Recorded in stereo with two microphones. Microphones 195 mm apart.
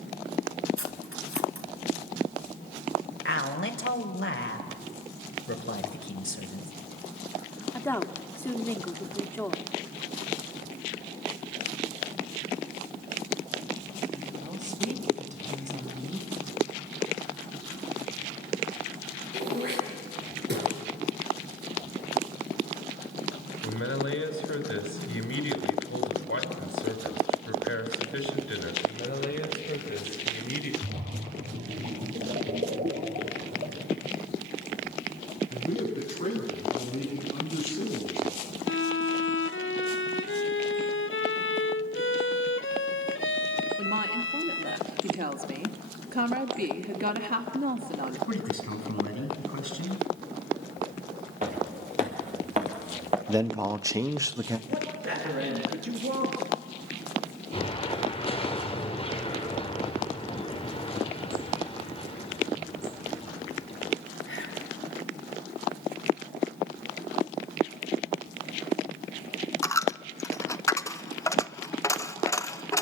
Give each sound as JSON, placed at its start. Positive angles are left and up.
{"t": 0.8, "sound": "cutlery clinking", "side_deg": -85, "distance_m": 2.0}
{"t": 3.2, "sound": "a man speaking", "side_deg": 70, "distance_m": 3.0}
{"t": 7.7, "sound": "a woman speaking", "side_deg": 10, "distance_m": 1.3}
{"t": 14.3, "sound": "a woman speaking", "side_deg": -35, "distance_m": 4.0}
{"t": 19.3, "sound": "throat clearing", "side_deg": -55, "distance_m": 9.0}
{"t": 23.6, "sound": "a man speaking", "side_deg": 85, "distance_m": 4.0}
{"t": 28.8, "sound": "a man speaking", "side_deg": 50, "distance_m": 4.0}
{"t": 30.8, "sound": "a splash", "side_deg": -55, "distance_m": 3.5}
{"t": 35.5, "sound": "a man speaking", "side_deg": 30, "distance_m": 9.5}
{"t": 38.7, "sound": "a violin", "side_deg": 70, "distance_m": 0.8}
{"t": 43.8, "sound": "a woman speaking", "side_deg": -45, "distance_m": 2.0}
{"t": 48.3, "sound": "a man speaking", "side_deg": 85, "distance_m": 5.5}
{"t": 51.4, "sound": "footsteps", "side_deg": -40, "distance_m": 5.0}
{"t": 53.3, "sound": "a man speaking", "side_deg": -15, "distance_m": 0.9}
{"t": 54.7, "sound": "a man speaking", "side_deg": -85, "distance_m": 9.5}
{"t": 57.5, "sound": "an explosion", "side_deg": 25, "distance_m": 3.0}
{"t": 64.3, "sound": "whispering", "side_deg": 75, "distance_m": 6.0}
{"t": 69.6, "sound": "a dropped coin", "side_deg": 15, "distance_m": 0.9}